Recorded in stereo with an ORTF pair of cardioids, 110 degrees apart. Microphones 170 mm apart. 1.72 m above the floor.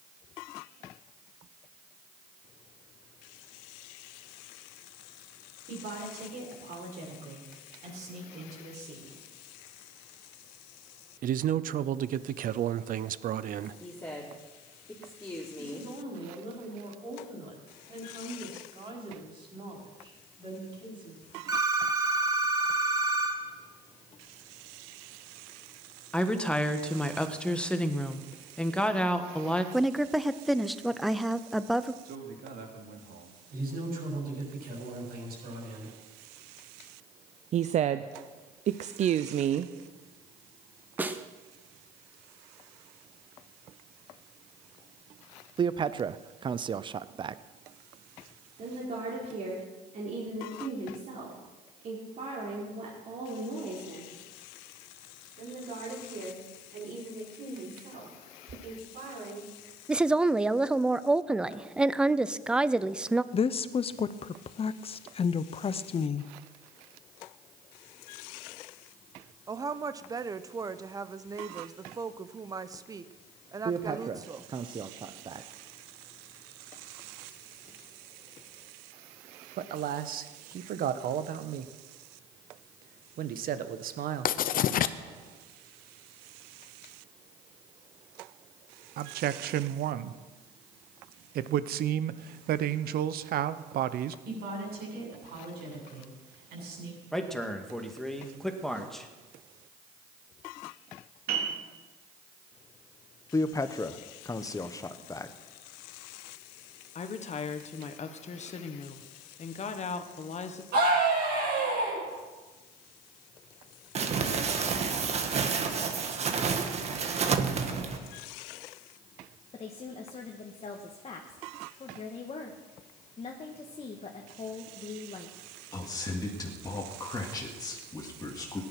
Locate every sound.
5.7 s a woman speaking: 65° right, 5 m; by 9.2 s 45° right, 5 m
11.2 s a man speaking: 55° right, 0.7 m
13.8 s a woman speaking: 15° left, 4.5 m
15.6 s a woman speaking: 30° right, 5 m
21.5 s a phone ringing: 20° right, 2 m
26.1 s a woman speaking: 5° left, 1.5 m
29.7 s a woman speaking: straight ahead, 0.8 m
32.0 s a man speaking: 65° right, 3.5 m
33.5 s a man speaking: 60° right, 7 m
37.5 s a woman speaking: 45° right, 0.5 m
41.0 s a snare drum: 10° right, 1.0 m
45.6 s a man speaking: 30° right, 0.6 m
48.6 s a woman speaking: 45° right, 4 m
55.4 s a woman speaking: 70° right, 6 m
58.5 s knocking: 70° right, 2.5 m
59.9 s a woman speaking: 5° right, 0.5 m
63.3 s a woman speaking: 35° left, 0.7 m
69.5 s a woman speaking: 20° right, 0.9 m
73.7 s a man speaking: 30° right, 0.9 m
79.6 s a man speaking: 60° right, 1.3 m
84.2 s writing: 60° left, 0.7 m
89.0 s a man speaking: 65° right, 0.9 m
94.2 s a woman speaking: 65° right, 7.5 m
97.1 s a man speaking: straight ahead, 2.0 m
101.3 s a piano: 60° right, 4 m
103.3 s a man speaking: 20° left, 1.1 m
107.0 s a woman speaking: 40° left, 1.4 m
110.7 s a scream: 70° right, 8 m
114.0 s crumpling: 40° right, 1.7 m
119.5 s a woman speaking: 40° left, 1.6 m
125.7 s a man speaking: 20° left, 2.5 m